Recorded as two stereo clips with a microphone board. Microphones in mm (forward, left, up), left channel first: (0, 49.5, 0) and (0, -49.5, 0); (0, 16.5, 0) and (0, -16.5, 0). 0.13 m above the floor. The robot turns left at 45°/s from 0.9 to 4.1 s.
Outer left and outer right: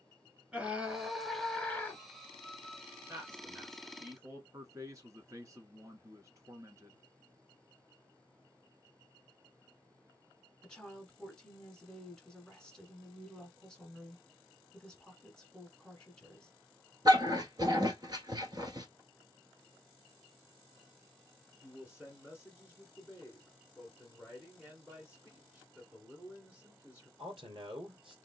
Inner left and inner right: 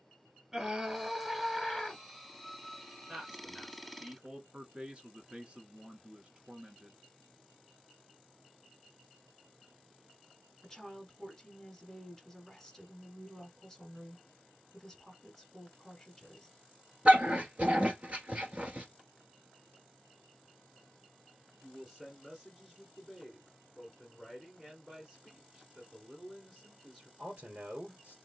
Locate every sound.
0.5 s a scream: 165° right, 1.1 m; by 2.0 s 145° left, 1.1 m
3.1 s a man speaking: 25° right (ahead or behind), 1.5 m
4.5 s a man speaking: 35° right (ahead or behind), 1.2 m
10.6 s a woman speaking: 10° left (ahead or behind), 1.5 m
17.1 s a dog barking: 45° right (ahead or behind), 0.9 m
21.6 s a man speaking: 15° right (ahead or behind), 1.8 m
27.2 s a man speaking: 55° right (ahead or behind), 2.0 m